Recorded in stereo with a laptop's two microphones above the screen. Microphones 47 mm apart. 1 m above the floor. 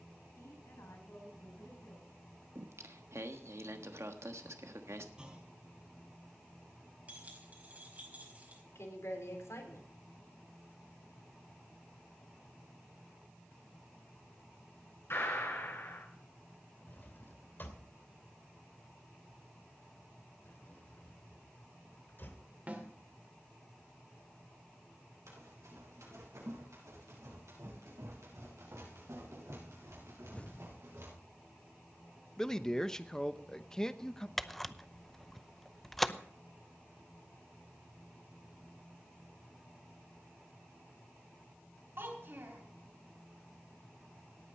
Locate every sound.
0.4 s a woman speaking: 85° left, 6.5 m
2.5 s singing: 80° right, 1.3 m
5.2 s a clunk: 20° right (ahead or behind), 4 m
7.1 s keys jangling: 35° right (ahead or behind), 5 m
8.8 s a woman speaking: 75° left (ahead or behind), 4 m
15.1 s a gunshot: 50° left (ahead or behind), 9 m
16.9 s a drawer: 45° left (ahead or behind), 2.5 m
22.7 s a snare drum: 30° right (ahead or behind), 2.5 m
25.3 s running footsteps: 80° right, 8.5 m; by 31.1 s 65° right (ahead or behind), 5 m
30.3 s an explosion: 25° left (ahead or behind), 0.5 m
32.4 s a man speaking: 10° left (ahead or behind), 0.8 m
34.4 s a camera shutter: centre (ahead or behind), 0.7 m
36.1 s chopping: 50° left (ahead or behind), 8.5 m
42.0 s a child speaking: 50° right (ahead or behind), 3.5 m